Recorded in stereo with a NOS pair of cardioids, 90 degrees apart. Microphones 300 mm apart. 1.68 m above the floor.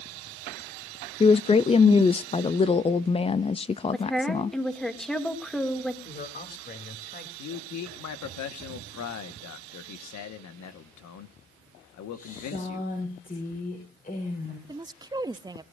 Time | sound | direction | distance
1.2 | a woman speaking | 20° left | 0.5 m
3.9 | a woman speaking | straight ahead | 2.5 m
6.0 | a man speaking | 30° left | 3.5 m
7.4 | a man speaking | 65° left | 1.7 m
12.1 | a woman speaking | 30° left | 5.5 m
14.7 | a woman speaking | 15° right | 0.8 m